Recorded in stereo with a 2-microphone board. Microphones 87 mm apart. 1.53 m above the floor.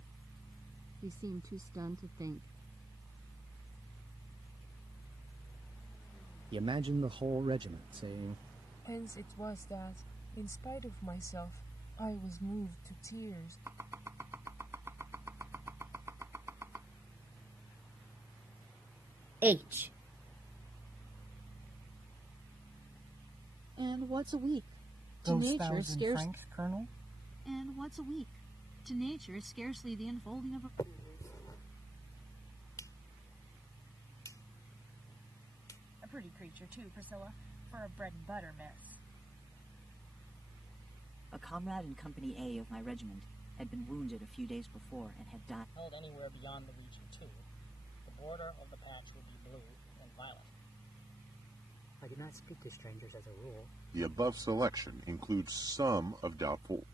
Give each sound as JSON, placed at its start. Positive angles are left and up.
{"t": 1.0, "sound": "a woman speaking", "side_deg": -40}
{"t": 6.5, "sound": "a man speaking", "side_deg": -70}
{"t": 8.8, "sound": "a woman speaking", "side_deg": 40}
{"t": 13.7, "sound": "chopping", "side_deg": -30}
{"t": 19.4, "sound": "a woman speaking", "side_deg": -25}
{"t": 23.8, "sound": "a woman speaking", "side_deg": -60}
{"t": 25.3, "sound": "a man speaking", "side_deg": -25}
{"t": 27.4, "sound": "a woman speaking", "side_deg": 0}
{"t": 30.8, "sound": "a finger snap", "side_deg": 40}
{"t": 36.0, "sound": "a woman speaking", "side_deg": -20}
{"t": 41.3, "sound": "a man speaking", "side_deg": 5}
{"t": 45.8, "sound": "a man speaking", "side_deg": 70}
{"t": 52.0, "sound": "a man speaking", "side_deg": 35}
{"t": 53.9, "sound": "a man speaking", "side_deg": -50}